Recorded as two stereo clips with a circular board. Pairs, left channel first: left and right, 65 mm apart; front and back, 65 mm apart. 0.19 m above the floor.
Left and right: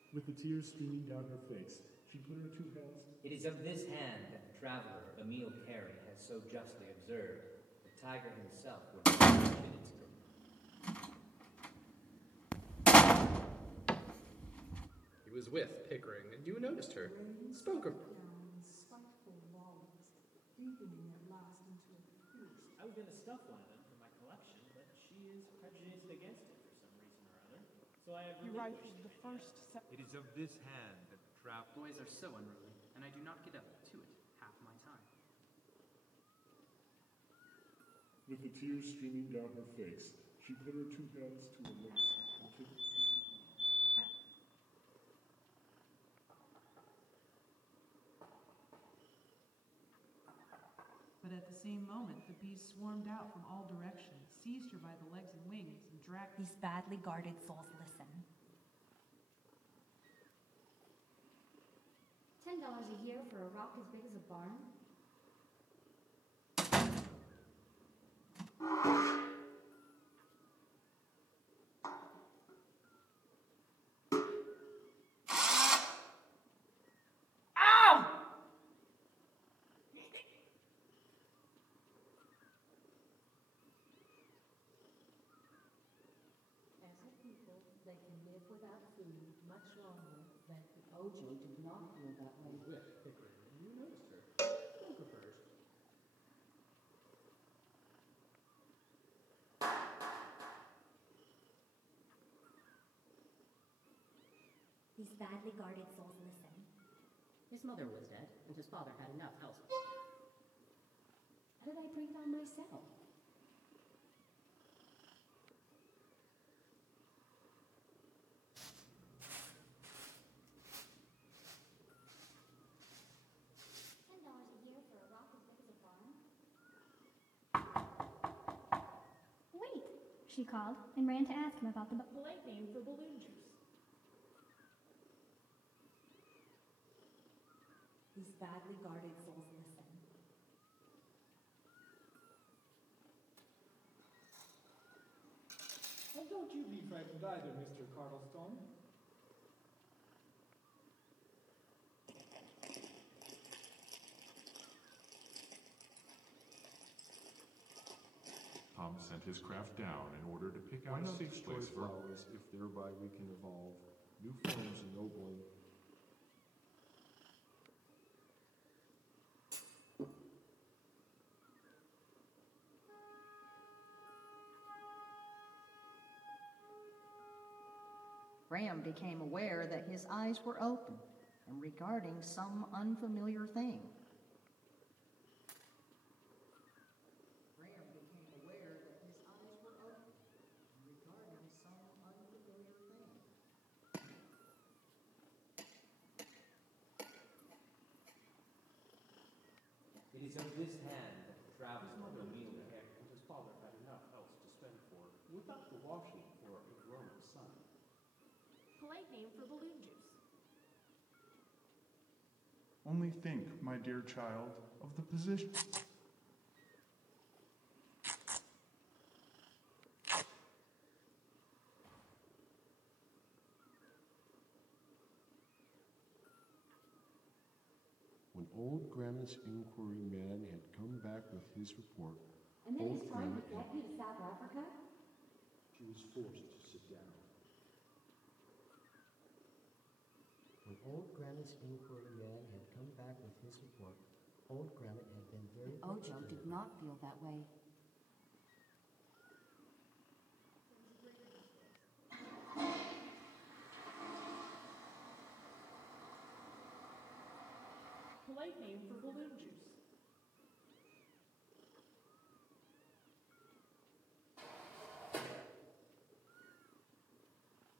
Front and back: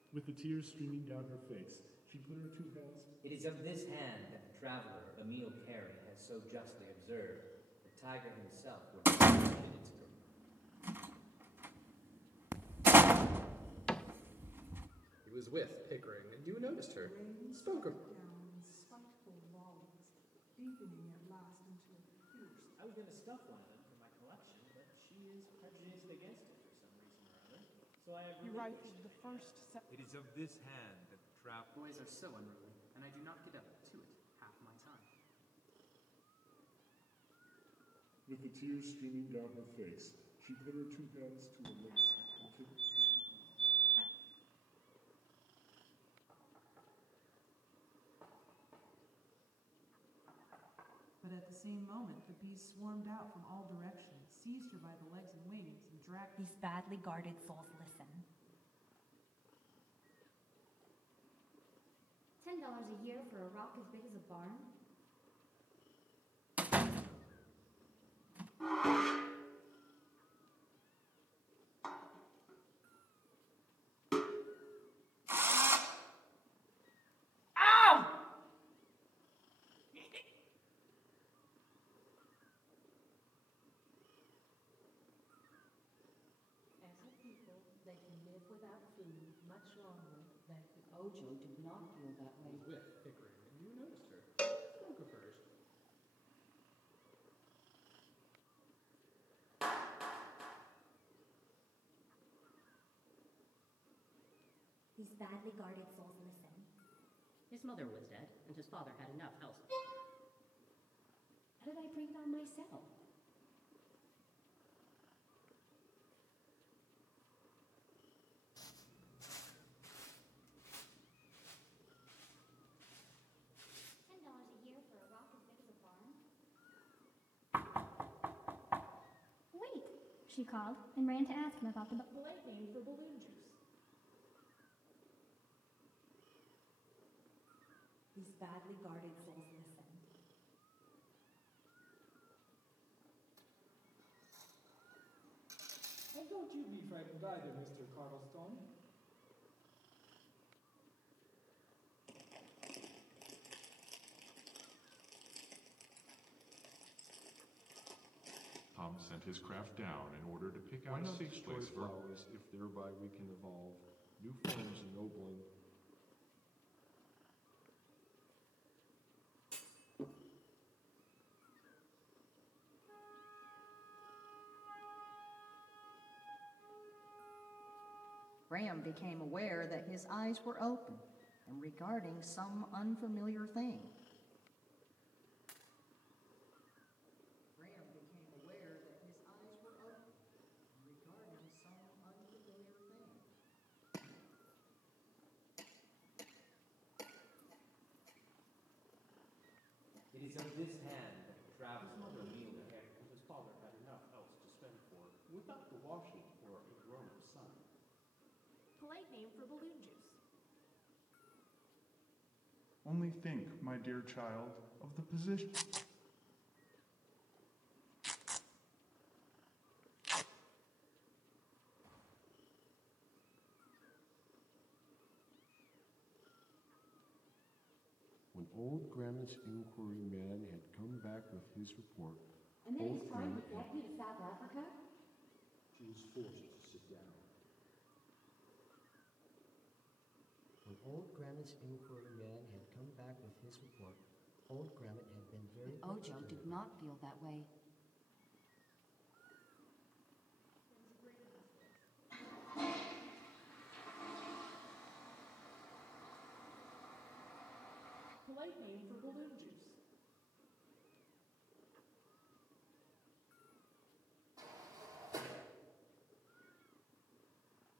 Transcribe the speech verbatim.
With the tears streaming down her face, she put her two hands. It is of this hand that the traveler, Emile Carey, has so justly observed. The tiger himself would not have been its grip. He was with Pickering, and you noticed her. Spoke of her. I was going to stuff one of them for my collection, but she is prejudiced against it for some reason or other. So I have. You write the first set. It is of this hand that the trap. Boys are so unruly, and I do not get up to it half my time. With the tears streaming down her face, she put her two hands to her lips and took it. But at the same moment, the bees swarmed out from all directions, seized her by the legs and wings, and dragged. These badly guarded souls listen. Ten dollars a year for a rock as big as a barn? They can live without food much longer than Ojo did not feel that way. With Pickering, and you noticed her. Spoke of hers. These badly guarded souls listen. His mother was dead, and his father had enough houses. How did I bring it on myself? She called and ran to ask him about the polite name for balloon juice. These badly guarded souls listen. And don't you be frightened either, Mister Cardlestone. Tom sent his craft down in order to pick out a safe place for flowers, if thereby we can evolve new forms ennobling. Graham became aware that his eyes were open and regarding some unfamiliar thing. It is of this hand that the traveler's mother Emile Carey and his father had enough else to spend for without the washing for a grown son. Polite name for balloon juice. Only think, my dear child, of the position. When old Granite's inquiry man had come back with his report, and then it's time to get you to South Africa? She was forced to sit down. When old Granite's inquiry man had come back with his report, old Granite had been very... But Ojo did not feel that way. Polite name for balloon juice.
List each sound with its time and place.
0.1 s a man speaking: 95° right, 2.5 m; by 3.1 s 145° right, 3 m
3.2 s a man speaking: 135° right, 5.5 m
9.1 s a door slam: 150° left, 1.0 m
13.9 s a cupboard door: 55° left, 0.6 m
15.3 s a man speaking: 175° right, 2.5 m
16.9 s a woman speaking: 75° right, 10 m
22.8 s a man speaking: 145° right, 3.5 m
28.4 s a woman speaking: 50° left, 1.1 m
29.9 s a man speaking: 30° right, 1.9 m
31.7 s a man speaking: 155° right, 3 m
38.3 s a man speaking: 140° right, 3.5 m
41.6 s a fire alarm: 50° right, 2.0 m
46.3 s knocking: 105° right, 8 m
51.2 s a woman speaking: 165° left, 2 m
56.4 s a woman speaking: 145° right, 1.4 m
62.4 s a woman speaking: 125° right, 4 m
66.6 s a door slam: 165° right, 0.8 m
68.6 s dishes clattering: 85° left, 1.5 m
75.3 s a drill: 165° right, 1.9 m
77.6 s a shout: 45° left, 1.0 m
79.9 s laughter: 95° right, 3 m
86.8 s a woman speaking: 80° right, 7.5 m
90.8 s a woman speaking: 85° right, 6 m
92.4 s a man speaking: 85° right, 3 m
94.4 s a cowbell: 60° left, 1.1 m
99.6 s a clap: 95° right, 6 m
105.0 s a woman speaking: 135° right, 4 m
107.5 s a woman speaking: 75° right, 3.5 m
109.7 s a violin: 60° right, 7 m
111.6 s a woman speaking: 60° right, 5 m
118.6 s footsteps: straight ahead, 0.5 m; by 123.9 s 55° right, 3.5 m
124.0 s a woman speaking: 85° right, 6.5 m
127.5 s knocking: 160° left, 1.3 m
129.5 s a woman speaking: 25° left, 1.4 m
132.1 s a woman speaking: 140° right, 5.5 m
138.2 s a woman speaking: 125° right, 6.5 m
143.4 s a dropped coin: 140° right, 2.5 m
146.1 s a man speaking: 150° right, 6 m
152.1 s crushing: 85° right, 3 m
158.7 s a man speaking: 120° right, 2 m
160.9 s a man speaking: 115° right, 2 m
164.4 s writing: 20° right, 3.5 m
169.5 s a clunk: 75° right, 2.5 m
172.9 s a flute: 60° right, 7 m
178.5 s a woman speaking: 25° left, 1.5 m
185.5 s a pop: 80° right, 6.5 m
187.6 s a woman speaking: 45° right, 9 m
193.9 s chopping: 25° right, 4 m
200.1 s a man speaking: 120° right, 6.5 m
201.8 s a woman speaking: 115° right, 5.5 m
208.8 s a woman speaking: 40° right, 2 m
212.8 s a man speaking: 30° right, 1.6 m
215.5 s tearing paper: 90° right, 0.6 m
221.8 s a gunshot: 135° right, 10 m
228.3 s a man speaking: 30° right, 1.2 m
232.7 s a woman speaking: 55° right, 6.5 m
235.7 s a man speaking: 25° right, 4.5 m
240.7 s a man speaking: 95° left, 1.4 m
245.7 s a woman speaking: 85° right, 1.8 m
250.7 s a woman speaking: 50° right, 7.5 m
252.1 s a toilet flushing: 45° right, 8.5 m
258.2 s a woman speaking: 150° right, 6 m
264.4 s a sliding door: 150° right, 6 m